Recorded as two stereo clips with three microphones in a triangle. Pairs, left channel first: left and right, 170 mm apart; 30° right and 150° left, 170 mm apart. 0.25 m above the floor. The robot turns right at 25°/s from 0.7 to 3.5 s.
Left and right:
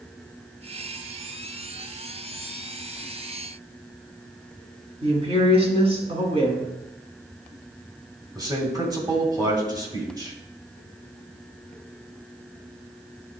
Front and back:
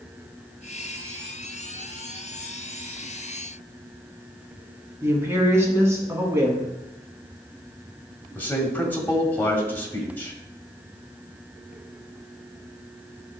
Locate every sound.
5.0 s a woman speaking: 135° right, 1.8 m
8.3 s a man speaking: 90° right, 1.3 m